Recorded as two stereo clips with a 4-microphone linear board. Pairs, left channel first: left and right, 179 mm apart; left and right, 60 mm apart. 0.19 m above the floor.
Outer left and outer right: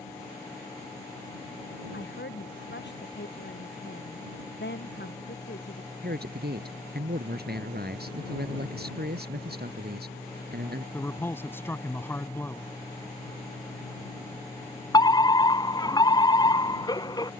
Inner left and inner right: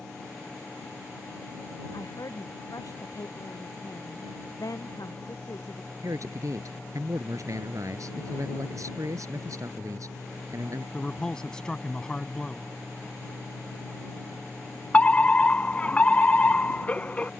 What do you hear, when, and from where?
1.9 s a woman speaking: 85° left; by 5.9 s 70° left (ahead or behind)
6.0 s a man speaking: 65° right (ahead or behind)
10.9 s a man speaking: 15° left (ahead or behind)
14.9 s a fire alarm: 20° left (ahead or behind)